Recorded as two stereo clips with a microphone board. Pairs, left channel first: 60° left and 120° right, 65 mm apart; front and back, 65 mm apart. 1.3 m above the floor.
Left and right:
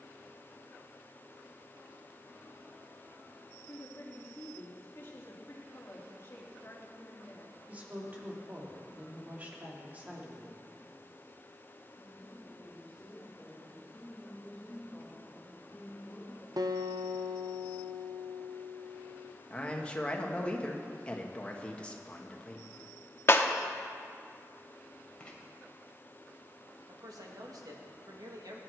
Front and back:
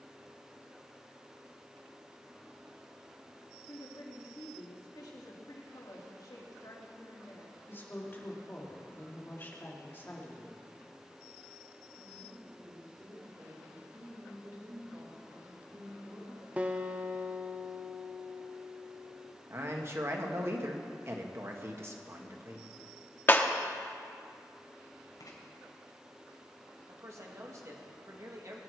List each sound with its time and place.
3.7 s a woman speaking: 5° left, 3 m
7.7 s a woman speaking: 60° right, 2.5 m
12.0 s a woman speaking: 125° left, 2.5 m
16.6 s a guitar: 110° right, 0.8 m
19.5 s a man speaking: 130° left, 1.6 m
23.3 s breaking glass: 35° left, 0.9 m
25.2 s writing: 15° right, 3 m
26.9 s a man speaking: 140° right, 2.0 m